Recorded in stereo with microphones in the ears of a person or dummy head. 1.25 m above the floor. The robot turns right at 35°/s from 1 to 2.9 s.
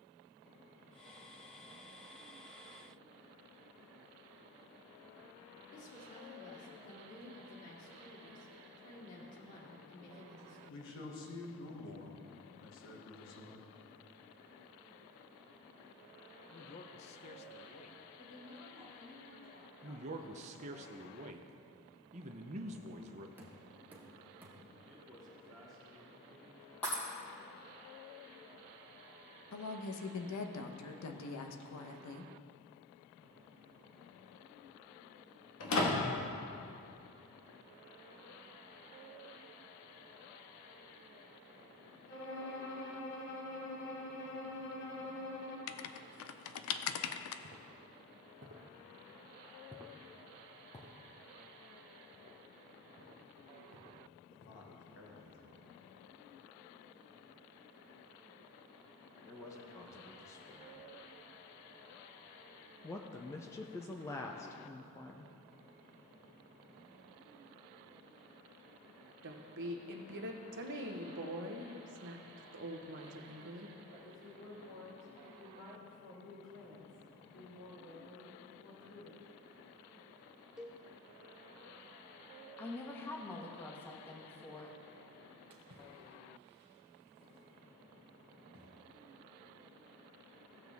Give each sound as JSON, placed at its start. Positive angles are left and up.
{"t": 5.7, "sound": "a woman speaking", "side_deg": 40, "distance_m": 2.5}
{"t": 10.7, "sound": "a man speaking", "side_deg": 60, "distance_m": 1.7}
{"t": 16.5, "sound": "a man speaking", "side_deg": 35, "distance_m": 0.8}
{"t": 18.2, "sound": "a woman speaking", "side_deg": 90, "distance_m": 4.0}
{"t": 19.8, "sound": "a man speaking", "side_deg": -40, "distance_m": 0.6}
{"t": 23.4, "sound": "knocking", "side_deg": -10, "distance_m": 1.3}
{"t": 24.9, "sound": "a man speaking", "side_deg": 5, "distance_m": 2.0}
{"t": 26.8, "sound": "breaking glass", "side_deg": 10, "distance_m": 3.0}
{"t": 29.5, "sound": "a woman speaking", "side_deg": 80, "distance_m": 1.0}
{"t": 35.6, "sound": "a door slam", "side_deg": 80, "distance_m": 1.6}
{"t": 42.1, "sound": "a violin", "side_deg": 60, "distance_m": 3.0}
{"t": 45.7, "sound": "writing", "side_deg": 70, "distance_m": 0.6}
{"t": 47.4, "sound": "footsteps", "side_deg": -55, "distance_m": 2.0}
{"t": 54.3, "sound": "a man speaking", "side_deg": 50, "distance_m": 1.6}
{"t": 59.2, "sound": "a man speaking", "side_deg": 15, "distance_m": 1.2}
{"t": 62.8, "sound": "a woman speaking", "side_deg": 15, "distance_m": 0.5}
{"t": 69.2, "sound": "a woman speaking", "side_deg": -60, "distance_m": 1.0}
{"t": 73.9, "sound": "a woman speaking", "side_deg": 60, "distance_m": 4.0}
{"t": 80.6, "sound": "a cowbell", "side_deg": -5, "distance_m": 0.5}
{"t": 82.6, "sound": "a woman speaking", "side_deg": 10, "distance_m": 1.2}
{"t": 85.5, "sound": "a splash", "side_deg": -55, "distance_m": 1.3}